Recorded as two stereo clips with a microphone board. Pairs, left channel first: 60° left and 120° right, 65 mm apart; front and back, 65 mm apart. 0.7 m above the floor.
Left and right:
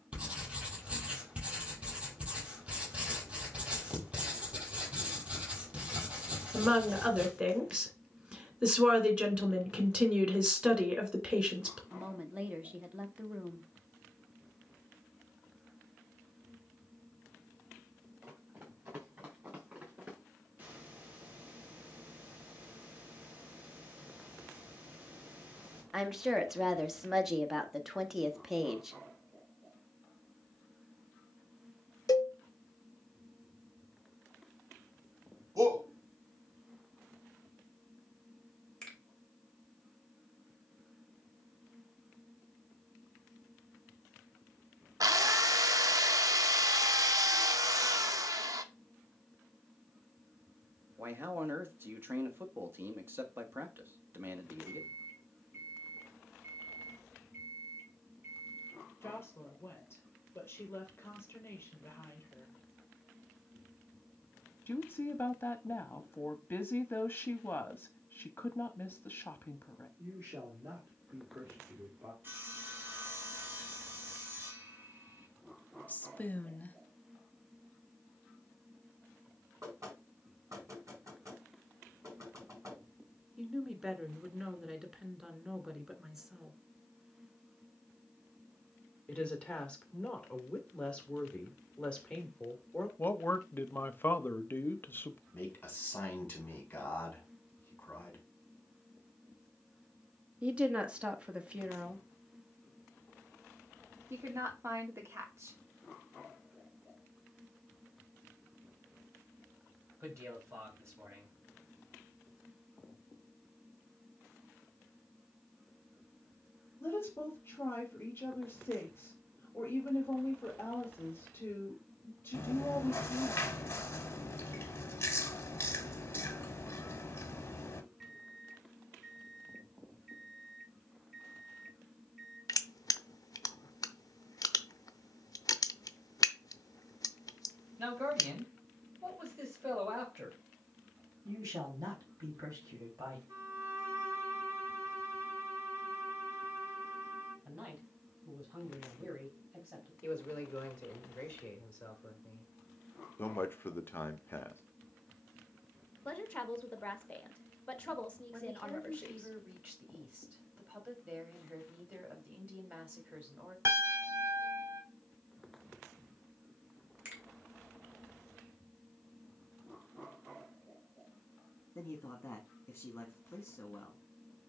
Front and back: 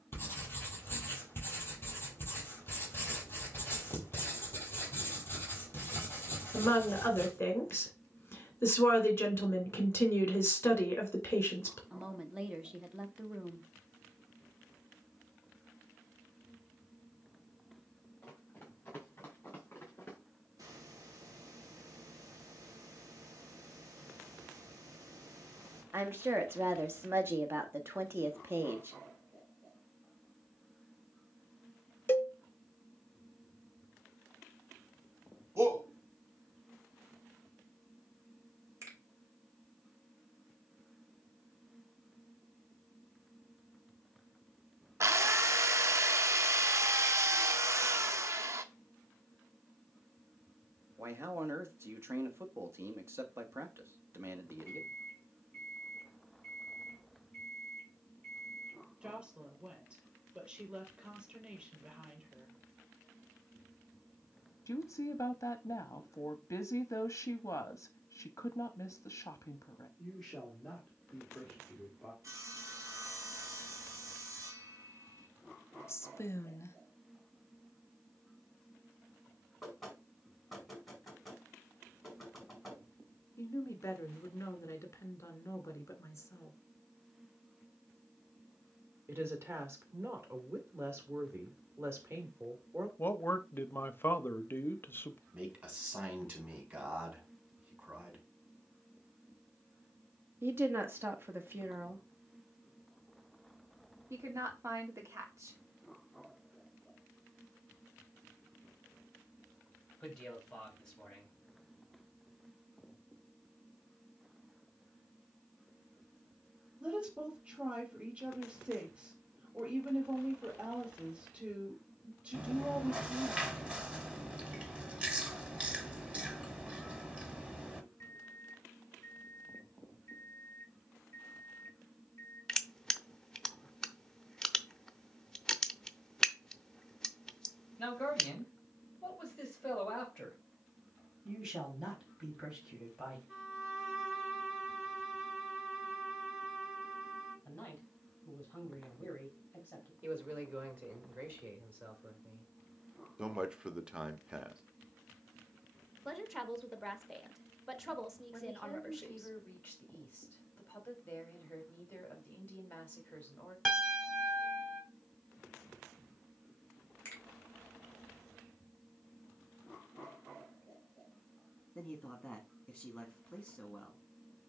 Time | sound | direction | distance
0.1 | writing | 55° right | 5 m
6.5 | a woman speaking | 50° right | 2.5 m
11.9 | a woman speaking | 130° right | 1.0 m
18.2 | running footsteps | 65° right | 4 m
20.6 | a hiss | straight behind | 2 m
25.9 | a woman speaking | 160° left | 1.1 m
32.1 | a cowbell | 55° left | 0.5 m
35.6 | a shout | 135° right | 2.5 m
38.8 | a finger snap | 140° left | 3 m
45.0 | a drill | 140° right | 0.7 m
51.0 | a man speaking | 155° right | 1.1 m
54.7 | a microwave | 70° right | 4.5 m
59.0 | a woman speaking | 110° left | 3 m
64.7 | a woman speaking | 10° left | 0.7 m
70.0 | a man speaking | 85° right | 1.7 m
72.2 | sawing | 165° right | 2 m
75.9 | a woman speaking | 10° left | 0.7 m
79.6 | knocking | 85° right | 5 m
83.4 | a woman speaking | 40° right | 1.7 m
89.1 | a woman speaking | 135° left | 2 m
93.0 | a man speaking | 30° left | 0.6 m
95.3 | a man speaking | 120° left | 3 m
100.4 | a woman speaking | 175° right | 1.2 m
104.1 | a woman speaking | 150° right | 1.9 m
110.0 | a man speaking | 75° right | 4 m
116.8 | a woman speaking | 115° left | 3.5 m
122.3 | chewing | 110° left | 1.2 m
128.0 | a microwave | 35° right | 1.4 m
132.5 | crushing | 80° left | 0.5 m
137.8 | a man speaking | 75° right | 4.5 m
141.2 | a man speaking | 100° right | 4 m
143.3 | a violin | 100° right | 3.5 m
147.4 | a man speaking | 60° right | 3.5 m
150.0 | a man speaking | 130° left | 1.9 m
153.2 | a man speaking | 105° left | 0.8 m
156.1 | a woman speaking | 100° left | 1.0 m
158.3 | a woman speaking | 60° right | 2.5 m
163.7 | a piano | 80° right | 3 m
167.1 | a finger snap | 60° right | 3.5 m
171.8 | a man speaking | 75° left | 1.2 m